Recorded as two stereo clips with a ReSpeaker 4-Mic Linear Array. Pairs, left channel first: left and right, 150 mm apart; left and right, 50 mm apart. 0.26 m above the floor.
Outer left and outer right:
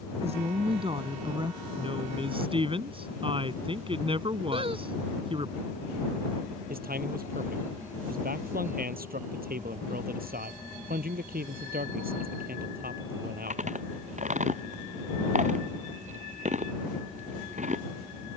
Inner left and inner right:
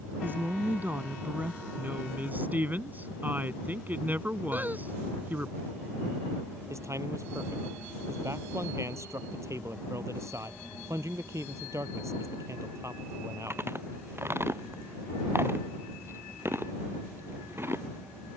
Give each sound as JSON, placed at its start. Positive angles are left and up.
{"t": 0.2, "sound": "a woman speaking", "side_deg": -45}
{"t": 1.8, "sound": "a woman speaking", "side_deg": -35}
{"t": 4.5, "sound": "a squeak", "side_deg": -40}
{"t": 6.7, "sound": "a man speaking", "side_deg": -80}
{"t": 13.5, "sound": "chewing", "side_deg": -55}